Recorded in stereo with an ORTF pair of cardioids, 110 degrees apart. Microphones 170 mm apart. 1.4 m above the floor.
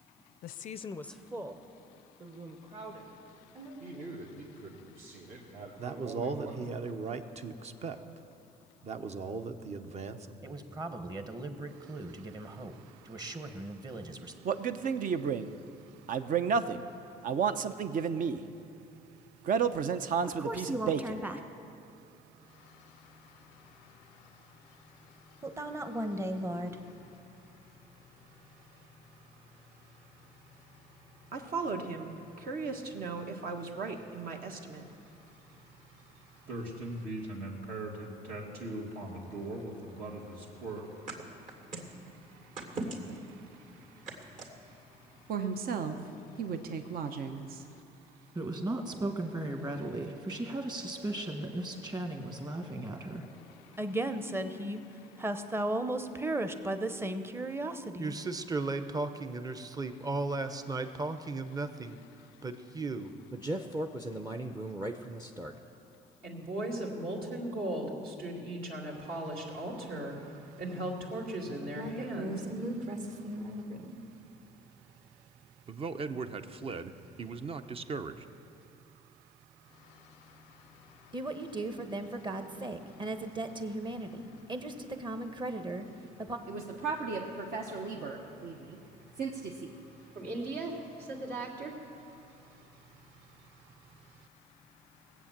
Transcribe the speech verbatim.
The season was full, the room crowded. He knew that he couldn't have seen it. That was all that he had a right to expect. That was all that the advance... It was probably a deliberate clue to give him hope, to assure him the villages were... What good thing do you bring? I bring nothing. I want something given me. Gretel presents Hans with a piece of bacon. Of course you won't turn back. Wilt thou not one day, Lord? I followed him, curious to know if I was right in my estimate. Thurston beat an imperative tattoo upon the door with the butt of his quirt. For himself, he would take lodgings. But it was not spoken very readily, for she had a suspicion that Miss Channing was laughing at her. Again, said he, hast thou almost perished by the same curiosity? Your sister lay talking in her sleep all last night, talking of nothing but you. But Jeff Thorpe was in the mining boom right from the start. And boys of molten gold stood each on a polished altar and held torches in their hands. But though Edward had fled, he was not discouraged. Do what you do for them for God's sake, and as a debt to humanity. Interest to the common creditor, the pop- It was the property of Professor Lieber, since deceased. From India, said the doctor.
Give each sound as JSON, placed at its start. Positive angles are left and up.
{"t": 0.4, "sound": "a woman speaking", "azimuth_deg": 70, "distance_m": 0.6}
{"t": 3.8, "sound": "a man speaking", "azimuth_deg": -60, "distance_m": 1.9}
{"t": 5.8, "sound": "a man speaking", "azimuth_deg": -40, "distance_m": 0.9}
{"t": 10.4, "sound": "a man speaking", "azimuth_deg": -25, "distance_m": 1.2}
{"t": 14.4, "sound": "a man speaking", "azimuth_deg": -55, "distance_m": 0.8}
{"t": 20.3, "sound": "a woman speaking", "azimuth_deg": -10, "distance_m": 1.2}
{"t": 25.4, "sound": "a woman speaking", "azimuth_deg": -15, "distance_m": 1.0}
{"t": 31.3, "sound": "a woman speaking", "azimuth_deg": -60, "distance_m": 1.5}
{"t": 36.5, "sound": "a man speaking", "azimuth_deg": -65, "distance_m": 2.5}
{"t": 41.1, "sound": "a thud", "azimuth_deg": -55, "distance_m": 2.5}
{"t": 45.3, "sound": "a woman speaking", "azimuth_deg": -60, "distance_m": 0.9}
{"t": 48.4, "sound": "a woman speaking", "azimuth_deg": -25, "distance_m": 1.7}
{"t": 53.8, "sound": "a woman speaking", "azimuth_deg": -15, "distance_m": 0.8}
{"t": 58.0, "sound": "a man speaking", "azimuth_deg": -20, "distance_m": 0.8}
{"t": 63.3, "sound": "a man speaking", "azimuth_deg": -15, "distance_m": 0.7}
{"t": 66.2, "sound": "a woman speaking", "azimuth_deg": -60, "distance_m": 3.0}
{"t": 71.8, "sound": "a woman speaking", "azimuth_deg": -50, "distance_m": 1.8}
{"t": 75.7, "sound": "a man speaking", "azimuth_deg": -35, "distance_m": 0.7}
{"t": 81.1, "sound": "a woman speaking", "azimuth_deg": -25, "distance_m": 1.2}
{"t": 86.5, "sound": "a woman speaking", "azimuth_deg": -60, "distance_m": 1.2}
{"t": 90.2, "sound": "a woman speaking", "azimuth_deg": -70, "distance_m": 3.0}